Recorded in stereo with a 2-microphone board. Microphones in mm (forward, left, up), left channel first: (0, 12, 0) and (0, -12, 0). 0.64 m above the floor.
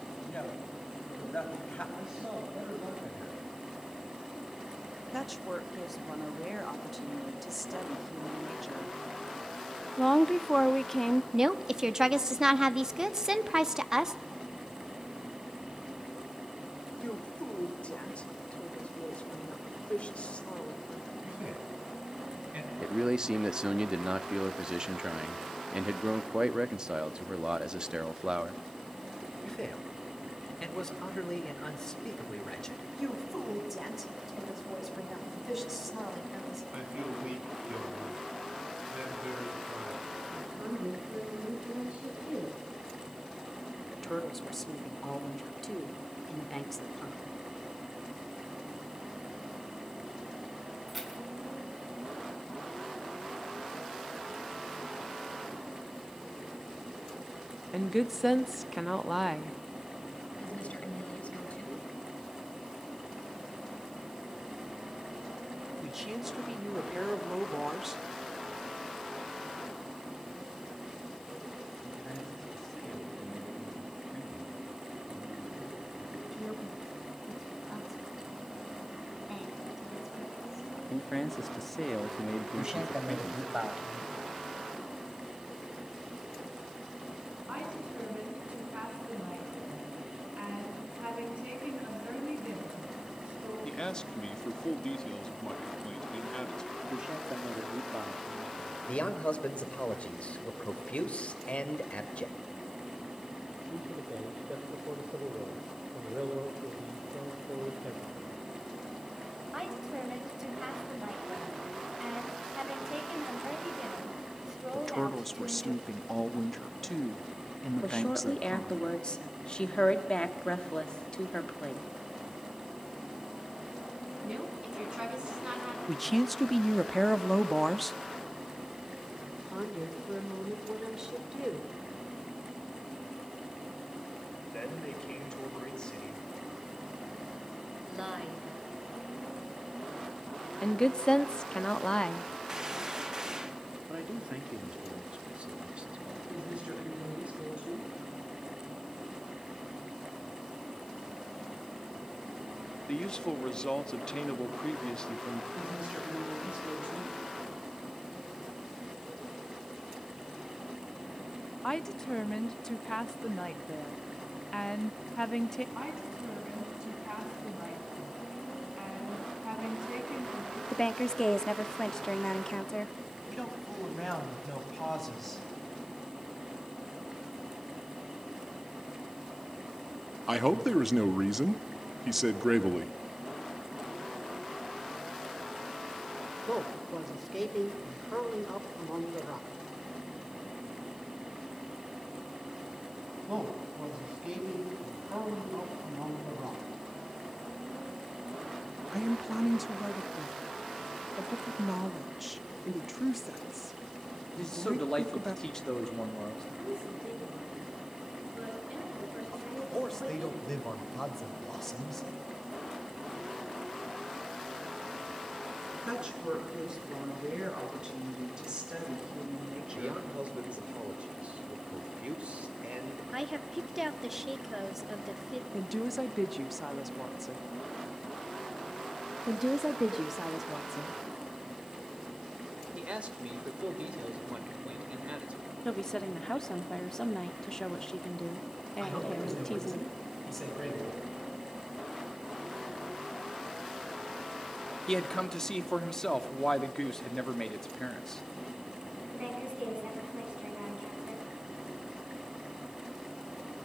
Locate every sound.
0.1 s a woman speaking: 60° left (ahead or behind), 4.5 m
1.9 s a man speaking: 40° right (ahead or behind), 5 m
5.1 s a woman speaking: 5° right (ahead or behind), 1.0 m
10.0 s a woman speaking: 15° left (ahead or behind), 0.6 m
11.3 s a woman speaking: 25° right (ahead or behind), 0.8 m
17.0 s a woman speaking: 60° left (ahead or behind), 1.9 m
21.2 s a man speaking: 85° right, 5 m
22.8 s a man speaking: 35° right (ahead or behind), 0.6 m
29.4 s a man speaking: 25° left (ahead or behind), 1.7 m
33.0 s a woman speaking: 15° right (ahead or behind), 4 m
36.7 s a man speaking: 85° right, 5.5 m
40.3 s a woman speaking: 60° right (ahead or behind), 6.5 m
43.9 s a woman speaking: 5° left (ahead or behind), 1.8 m
50.9 s keys jangling: 5° right (ahead or behind), 4.5 m
57.7 s a woman speaking: 5° right (ahead or behind), 0.6 m
60.4 s a woman speaking: 70° left (ahead or behind), 5 m
65.8 s a man speaking: 15° right (ahead or behind), 1.8 m
71.8 s a man speaking: 5° left (ahead or behind), 5 m
76.3 s a woman speaking: 10° right (ahead or behind), 4.5 m
80.9 s a man speaking: 5° left (ahead or behind), 0.9 m
82.6 s a man speaking: 35° right (ahead or behind), 3 m
87.5 s a woman speaking: 65° right (ahead or behind), 8 m
93.6 s a man speaking: 35° left (ahead or behind), 1.0 m
96.9 s a man speaking: 40° right (ahead or behind), 1.5 m
98.9 s a man speaking: 60° left (ahead or behind), 2 m
103.7 s a man speaking: 50° right (ahead or behind), 2.5 m
109.5 s a woman speaking: 25° right (ahead or behind), 3 m
114.7 s a woman speaking: 10° left (ahead or behind), 0.6 m
117.8 s a woman speaking: 40° left (ahead or behind), 1.4 m
124.2 s a woman speaking: 45° right (ahead or behind), 5.5 m
125.9 s a man speaking: 5° left (ahead or behind), 0.7 m
129.2 s a woman speaking: 20° right (ahead or behind), 2.5 m
134.5 s a man speaking: 35° left (ahead or behind), 3.5 m
137.8 s a woman speaking: 20° right (ahead or behind), 2 m
140.6 s a woman speaking: 35° left (ahead or behind), 0.7 m
142.5 s a gunshot: 25° right (ahead or behind), 0.9 m
143.9 s a man speaking: 50° right (ahead or behind), 1.2 m
146.3 s a woman speaking: 55° right (ahead or behind), 8 m
152.9 s a man speaking: 35° left (ahead or behind), 1.1 m
155.5 s a woman speaking: 60° right (ahead or behind), 8 m
161.6 s a woman speaking: 20° left (ahead or behind), 0.5 m
165.8 s a woman speaking: 30° right (ahead or behind), 6.5 m
170.7 s a woman speaking: 30° left (ahead or behind), 0.8 m
173.3 s a man speaking: centre (ahead or behind), 4 m
180.3 s a man speaking: 10° right (ahead or behind), 0.8 m
186.5 s a man speaking: 10° right (ahead or behind), 2.0 m
193.3 s a man speaking: 45° right (ahead or behind), 5 m
198.9 s a woman speaking: 5° right (ahead or behind), 0.9 m
204.3 s a man speaking: 25° left (ahead or behind), 1.4 m
206.6 s a woman speaking: 60° right (ahead or behind), 9 m
209.3 s a man speaking: 15° left (ahead or behind), 3 m
215.8 s a woman speaking: 40° right (ahead or behind), 7 m
219.8 s a man speaking: 60° right (ahead or behind), 2.5 m
223.1 s a woman speaking: 10° right (ahead or behind), 1.0 m
225.5 s a woman speaking: 5° right (ahead or behind), 0.7 m
229.3 s a woman speaking: 15° right (ahead or behind), 0.8 m
232.7 s a man speaking: 65° right (ahead or behind), 2.0 m
235.7 s a woman speaking: 20° left (ahead or behind), 1.1 m
238.8 s a man speaking: 5° left (ahead or behind), 6 m
244.9 s a man speaking: 20° left (ahead or behind), 1.2 m
249.1 s a woman speaking: 55° right (ahead or behind), 6.5 m